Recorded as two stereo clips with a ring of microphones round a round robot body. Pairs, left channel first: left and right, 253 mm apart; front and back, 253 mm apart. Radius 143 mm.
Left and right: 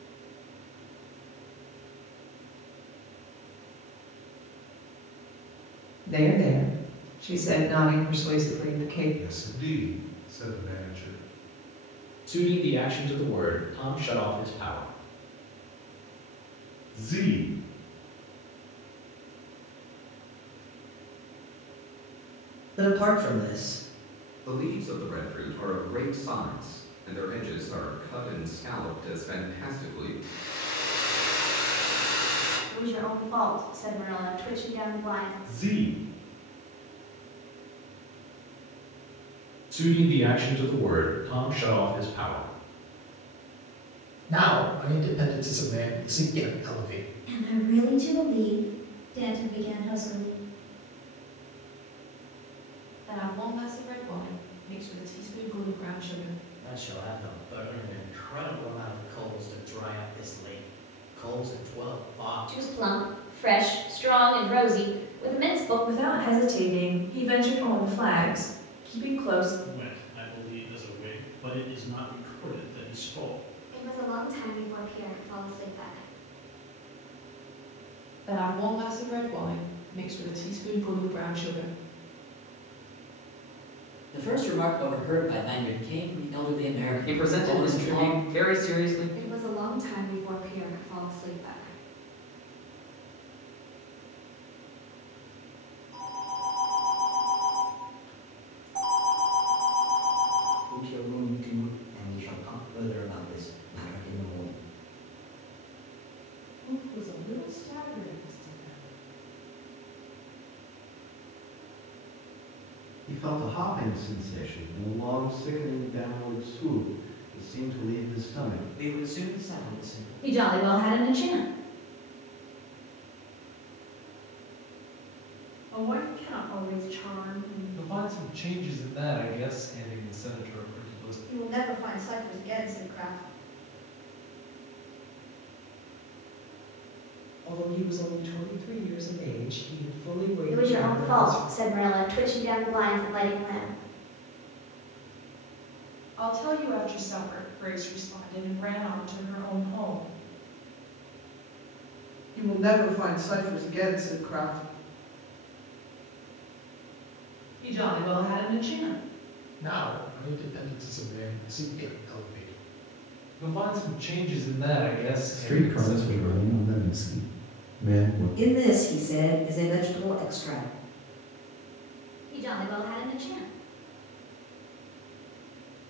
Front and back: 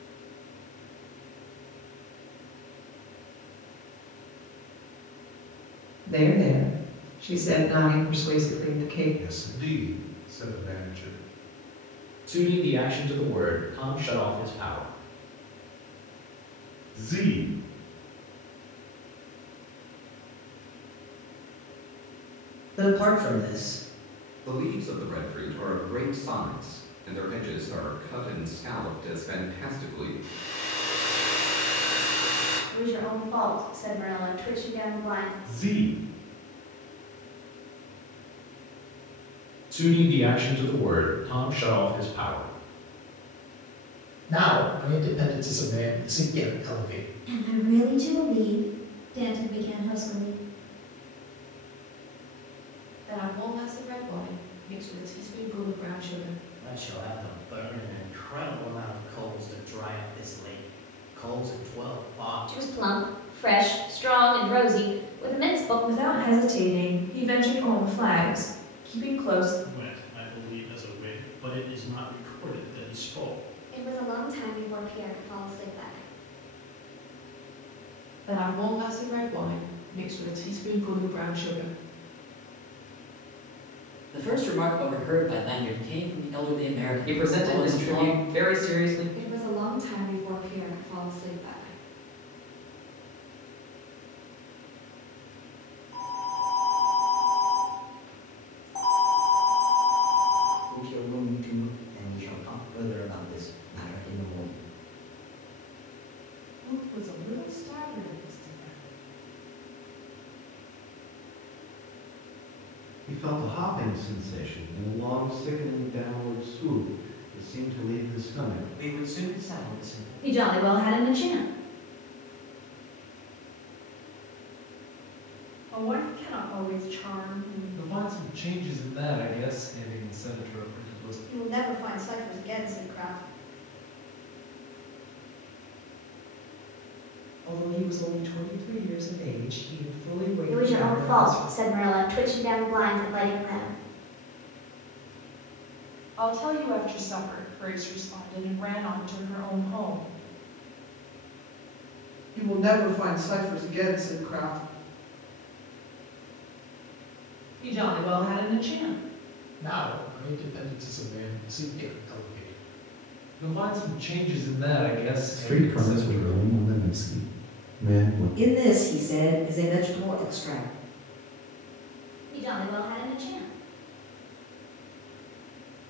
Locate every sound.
6.1 s a woman speaking: 110° left, 1.1 m; by 9.1 s 15° right, 1.8 m
9.2 s a man speaking: 65° right, 1.9 m
12.3 s a man speaking: 110° left, 0.9 m
16.9 s a man speaking: 65° left, 1.5 m
22.8 s a man speaking: 55° right, 0.9 m
24.4 s a man speaking: 145° right, 0.9 m
30.2 s a hair dryer: 50° left, 0.6 m
32.7 s a woman speaking: 45° right, 1.7 m
35.4 s a man speaking: 70° right, 1.9 m
39.7 s a man speaking: 55° right, 1.3 m
44.3 s a man speaking: 30° right, 2.0 m
47.3 s a woman speaking: 155° left, 1.4 m
53.1 s a woman speaking: 50° right, 1.8 m
56.6 s a man speaking: 115° right, 0.8 m
62.5 s a woman speaking: 60° right, 1.1 m
65.8 s a woman speaking: 25° right, 2.0 m
69.6 s a man speaking: 120° right, 1.4 m
73.7 s a woman speaking: 65° right, 1.7 m
78.3 s a woman speaking: straight ahead, 1.5 m
84.1 s a man speaking: 85° left, 1.0 m
87.1 s a man speaking: 145° left, 0.9 m
89.2 s a woman speaking: 150° right, 0.9 m
95.9 s a phone ringing: 50° right, 1.5 m
100.7 s a man speaking: 30° right, 1.6 m
106.6 s a woman speaking: 65° left, 1.6 m
113.1 s a man speaking: 175° left, 1.7 m
118.8 s a man speaking: 65° left, 1.7 m
120.2 s a woman speaking: 5° left, 0.9 m
125.7 s a woman speaking: 45° right, 1.6 m
127.7 s a man speaking: straight ahead, 1.9 m
131.3 s a woman speaking: 50° right, 1.1 m
137.4 s a woman speaking: 25° left, 1.1 m
140.5 s a woman speaking: 110° right, 1.1 m
146.2 s a woman speaking: 65° right, 1.6 m
152.3 s a woman speaking: 170° left, 1.4 m
157.6 s a woman speaking: 65° right, 1.9 m
159.6 s a man speaking: 65° left, 1.4 m
163.4 s a man speaking: 10° left, 1.4 m
165.3 s a man speaking: 145° right, 1.0 m
168.4 s a woman speaking: 45° left, 1.4 m
172.3 s a woman speaking: 10° right, 1.3 m